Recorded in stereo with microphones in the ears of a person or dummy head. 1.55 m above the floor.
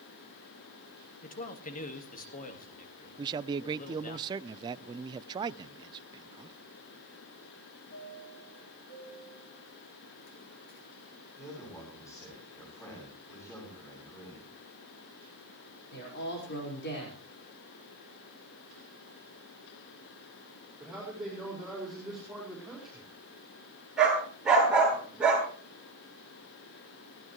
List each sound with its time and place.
1.2 s a man speaking: 45° left (ahead or behind), 1.9 m
3.2 s a man speaking: 25° right (ahead or behind), 0.6 m
7.9 s a chime: 50° left (ahead or behind), 3.5 m
11.4 s a man speaking: 15° left (ahead or behind), 8.5 m
15.9 s a man speaking: 60° left (ahead or behind), 5.5 m
20.8 s a man speaking: centre (ahead or behind), 5 m
24.0 s a dog barking: 10° right (ahead or behind), 10 m